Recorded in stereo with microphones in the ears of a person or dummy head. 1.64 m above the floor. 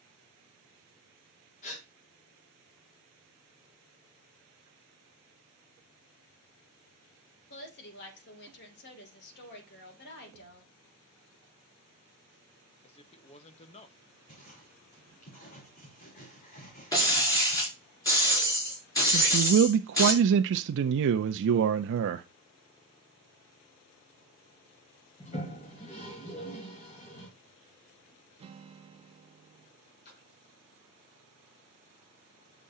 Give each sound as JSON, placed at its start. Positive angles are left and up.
{"t": 1.6, "sound": "a gasp", "side_deg": 40, "distance_m": 4.5}
{"t": 7.5, "sound": "a woman speaking", "side_deg": 60, "distance_m": 2.5}
{"t": 12.8, "sound": "a man speaking", "side_deg": 30, "distance_m": 1.2}
{"t": 14.3, "sound": "writing", "side_deg": 45, "distance_m": 3.5}
{"t": 16.9, "sound": "breaking glass", "side_deg": 20, "distance_m": 4.0}
{"t": 19.1, "sound": "a man speaking", "side_deg": -65, "distance_m": 0.7}
{"t": 25.2, "sound": "a toilet flushing", "side_deg": 35, "distance_m": 3.0}
{"t": 28.4, "sound": "a guitar", "side_deg": -30, "distance_m": 0.9}
{"t": 30.1, "sound": "a splash", "side_deg": 55, "distance_m": 3.5}